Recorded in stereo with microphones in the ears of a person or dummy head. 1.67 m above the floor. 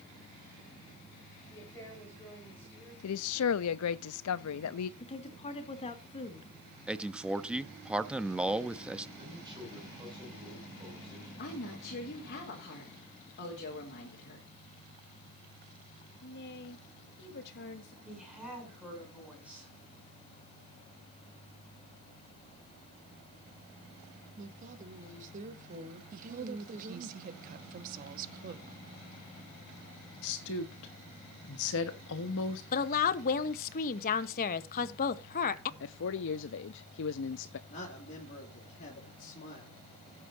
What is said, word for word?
It is surely a great discovery that we... They departed without food. eighteen forty, partner-in-law with... Es I'm not sure you have a heart, Ojo reminded her. Nay, he returns that he had heard a voice. My father-in-laws therefore beheld up the piece he had cut from Saul's cloak, stooped, and said almost... But a loud wailing scream downstairs caused both her and... At forty years of age, he was an inspector. Not a member of the cabinet smiled.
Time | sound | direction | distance
1.5 | a woman speaking | 10° left (ahead or behind) | 8 m
3.0 | a woman speaking | 75° left (ahead or behind) | 0.5 m
5.0 | a woman speaking | 30° left (ahead or behind) | 1.9 m
6.9 | a man speaking | 5° right (ahead or behind) | 0.9 m
9.2 | a man speaking | 25° right (ahead or behind) | 6.5 m
11.4 | a woman speaking | 45° left (ahead or behind) | 3 m
16.2 | a woman speaking | 60° left (ahead or behind) | 3 m
18.0 | a woman speaking | 5° right (ahead or behind) | 7.5 m
24.4 | a woman speaking | 40° right (ahead or behind) | 2.5 m
26.1 | a woman speaking | 45° right (ahead or behind) | 1.5 m
30.2 | a woman speaking | 70° left (ahead or behind) | 1.4 m
32.7 | a woman speaking | 45° left (ahead or behind) | 1.0 m
35.8 | a man speaking | 60° left (ahead or behind) | 0.5 m
37.7 | a man speaking | 40° left (ahead or behind) | 3 m